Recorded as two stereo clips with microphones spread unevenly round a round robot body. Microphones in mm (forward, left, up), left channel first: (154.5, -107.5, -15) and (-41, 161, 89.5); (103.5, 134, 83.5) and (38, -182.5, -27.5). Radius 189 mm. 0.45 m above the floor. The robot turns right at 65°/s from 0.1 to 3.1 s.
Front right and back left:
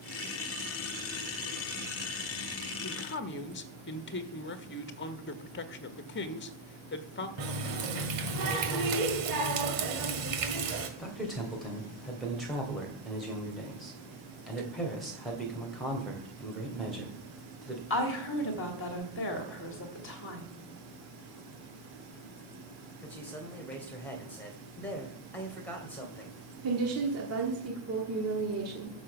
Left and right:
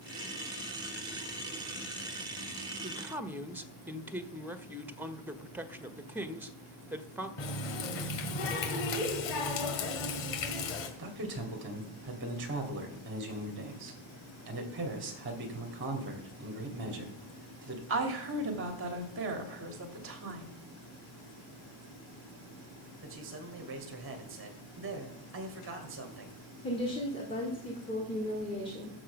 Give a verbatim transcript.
The communes, in taking refuge under the protection of the kings, had found... Doctor Templeton had been a traveler in his younger days, and at Paris had become a convert in great measure. To the... I heard about that affair of hers at the time. But she suddenly raised her head and said, "There, I have forgotten something." Conditions of unspeakable humiliation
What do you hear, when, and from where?
2.8 s a man speaking: 55° right, 1.2 m; by 7.3 s 35° right, 1.2 m
7.4 s a running tap: 95° left, 1.8 m
11.0 s a man speaking: 135° right, 2 m
17.9 s a woman speaking: 85° right, 2.5 m
23.0 s a man speaking: 125° right, 2 m
26.6 s a woman speaking: 170° left, 1.5 m